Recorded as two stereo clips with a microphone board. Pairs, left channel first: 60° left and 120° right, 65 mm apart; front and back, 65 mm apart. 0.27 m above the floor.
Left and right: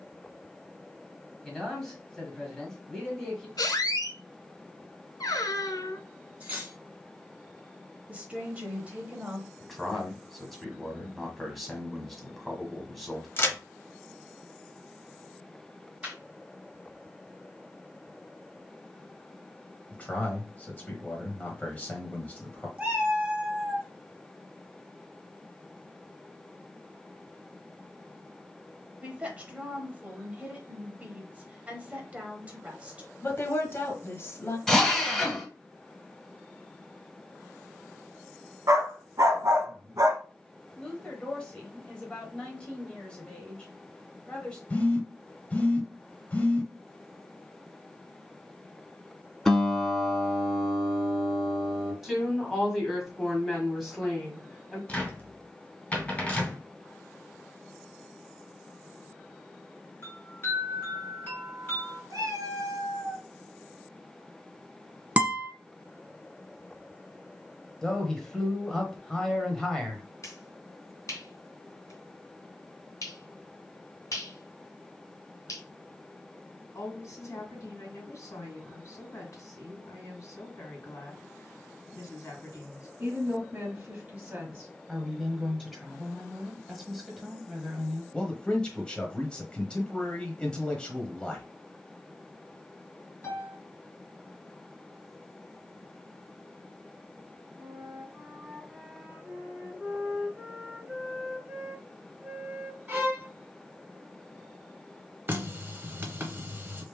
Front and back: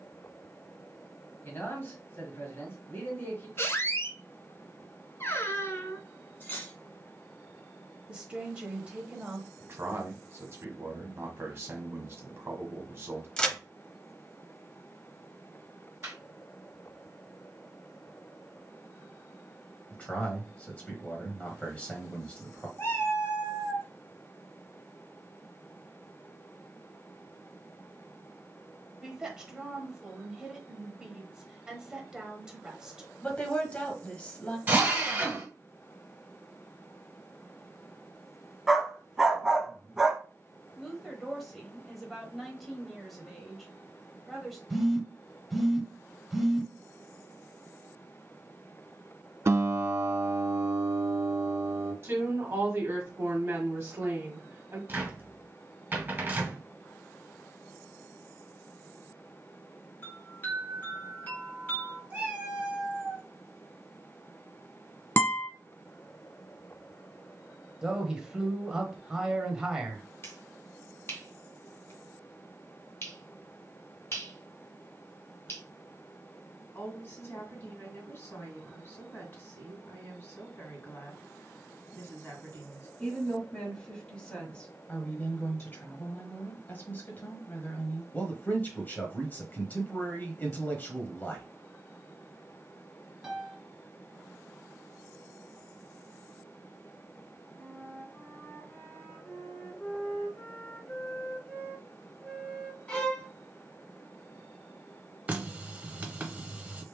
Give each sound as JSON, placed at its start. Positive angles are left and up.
{"t": 1.4, "sound": "a man speaking", "azimuth_deg": -20, "distance_m": 1.9}
{"t": 3.6, "sound": "a squeak", "azimuth_deg": 50, "distance_m": 0.6}
{"t": 6.4, "sound": "cutlery clinking", "azimuth_deg": -50, "distance_m": 1.6}
{"t": 8.1, "sound": "a woman speaking", "azimuth_deg": -140, "distance_m": 1.1}
{"t": 9.6, "sound": "a man speaking", "azimuth_deg": 150, "distance_m": 1.5}
{"t": 13.4, "sound": "a crack", "azimuth_deg": 70, "distance_m": 0.8}
{"t": 16.0, "sound": "laughter", "azimuth_deg": 175, "distance_m": 1.4}
{"t": 19.9, "sound": "a man speaking", "azimuth_deg": 35, "distance_m": 1.5}
{"t": 22.8, "sound": "a cat meowing", "azimuth_deg": -50, "distance_m": 1.8}
{"t": 29.0, "sound": "a woman speaking", "azimuth_deg": -120, "distance_m": 1.0}
{"t": 33.2, "sound": "a woman speaking", "azimuth_deg": 60, "distance_m": 1.2}
{"t": 34.7, "sound": "a drill", "azimuth_deg": 140, "distance_m": 1.2}
{"t": 38.7, "sound": "a dog barking", "azimuth_deg": -95, "distance_m": 0.8}
{"t": 40.8, "sound": "a woman speaking", "azimuth_deg": 90, "distance_m": 1.0}
{"t": 44.7, "sound": "a phone buzzing", "azimuth_deg": 95, "distance_m": 0.7}
{"t": 49.5, "sound": "a guitar", "azimuth_deg": 140, "distance_m": 1.2}
{"t": 52.0, "sound": "a woman speaking", "azimuth_deg": 150, "distance_m": 1.5}
{"t": 54.9, "sound": "a cupboard door", "azimuth_deg": 125, "distance_m": 2.0}
{"t": 60.0, "sound": "a chime", "azimuth_deg": 40, "distance_m": 1.9}
{"t": 62.1, "sound": "a cat meowing", "azimuth_deg": -115, "distance_m": 1.6}
{"t": 65.2, "sound": "a guitar", "azimuth_deg": -55, "distance_m": 0.8}
{"t": 67.8, "sound": "a man speaking", "azimuth_deg": 125, "distance_m": 1.0}
{"t": 70.2, "sound": "a finger snap", "azimuth_deg": 40, "distance_m": 2.5}
{"t": 76.8, "sound": "a woman speaking", "azimuth_deg": 45, "distance_m": 2.5}
{"t": 83.0, "sound": "a woman speaking", "azimuth_deg": -60, "distance_m": 1.6}
{"t": 84.9, "sound": "a woman speaking", "azimuth_deg": -30, "distance_m": 1.3}
{"t": 88.1, "sound": "a man speaking", "azimuth_deg": 0, "distance_m": 1.2}
{"t": 93.2, "sound": "a piano", "azimuth_deg": 105, "distance_m": 1.7}
{"t": 97.5, "sound": "a flute", "azimuth_deg": -40, "distance_m": 1.9}
{"t": 102.9, "sound": "a violin", "azimuth_deg": -60, "distance_m": 2.0}
{"t": 105.3, "sound": "a running tap", "azimuth_deg": -130, "distance_m": 0.7}